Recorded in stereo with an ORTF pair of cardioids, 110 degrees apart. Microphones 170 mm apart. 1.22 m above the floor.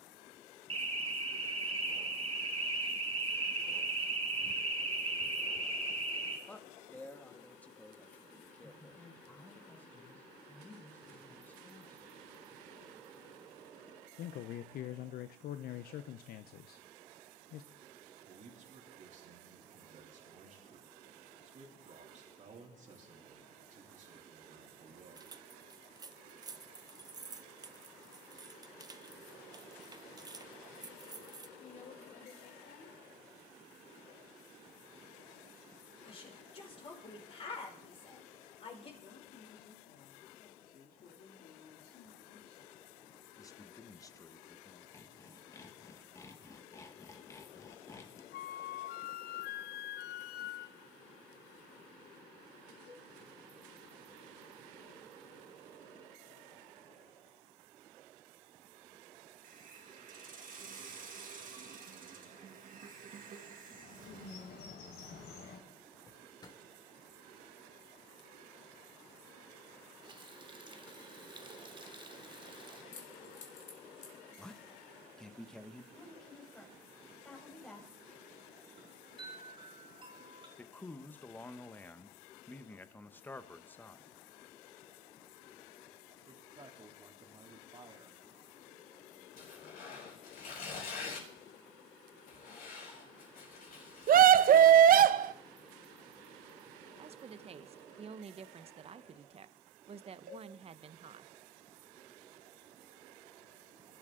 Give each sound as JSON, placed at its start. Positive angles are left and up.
{"t": 0.7, "sound": "an alarm", "azimuth_deg": -35, "distance_m": 2.5}
{"t": 6.5, "sound": "a man speaking", "azimuth_deg": 10, "distance_m": 1.4}
{"t": 8.6, "sound": "a woman speaking", "azimuth_deg": 15, "distance_m": 7.5}
{"t": 14.2, "sound": "a man speaking", "azimuth_deg": 60, "distance_m": 0.7}
{"t": 18.3, "sound": "a man speaking", "azimuth_deg": -45, "distance_m": 3.0}
{"t": 25.2, "sound": "keys jangling", "azimuth_deg": -20, "distance_m": 0.5}
{"t": 31.6, "sound": "a woman speaking", "azimuth_deg": 50, "distance_m": 5.0}
{"t": 36.0, "sound": "a woman speaking", "azimuth_deg": 35, "distance_m": 5.0}
{"t": 39.0, "sound": "a woman speaking", "azimuth_deg": 55, "distance_m": 3.0}
{"t": 43.4, "sound": "a man speaking", "azimuth_deg": 20, "distance_m": 1.2}
{"t": 44.9, "sound": "sawing", "azimuth_deg": 20, "distance_m": 1.4}
{"t": 48.3, "sound": "a flute", "azimuth_deg": 70, "distance_m": 0.7}
{"t": 52.9, "sound": "a cowbell", "azimuth_deg": 55, "distance_m": 6.0}
{"t": 59.4, "sound": "a hiss", "azimuth_deg": -50, "distance_m": 2.5}
{"t": 63.7, "sound": "a bird", "azimuth_deg": 65, "distance_m": 5.0}
{"t": 66.1, "sound": "a drawer", "azimuth_deg": 25, "distance_m": 1.8}
{"t": 70.0, "sound": "a running tap", "azimuth_deg": -30, "distance_m": 1.2}
{"t": 72.9, "sound": "keys jangling", "azimuth_deg": 45, "distance_m": 3.5}
{"t": 74.4, "sound": "a man speaking", "azimuth_deg": 5, "distance_m": 1.3}
{"t": 75.9, "sound": "a woman speaking", "azimuth_deg": 5, "distance_m": 5.5}
{"t": 78.8, "sound": "a chime", "azimuth_deg": -25, "distance_m": 3.5}
{"t": 80.6, "sound": "a man speaking", "azimuth_deg": 10, "distance_m": 1.0}
{"t": 86.3, "sound": "a man speaking", "azimuth_deg": -25, "distance_m": 3.0}
{"t": 89.4, "sound": "tearing paper", "azimuth_deg": 55, "distance_m": 6.5}
{"t": 94.1, "sound": "a scream", "azimuth_deg": -55, "distance_m": 0.8}
{"t": 97.0, "sound": "a woman speaking", "azimuth_deg": -35, "distance_m": 0.7}
{"t": 100.3, "sound": "a cowbell", "azimuth_deg": -55, "distance_m": 2.5}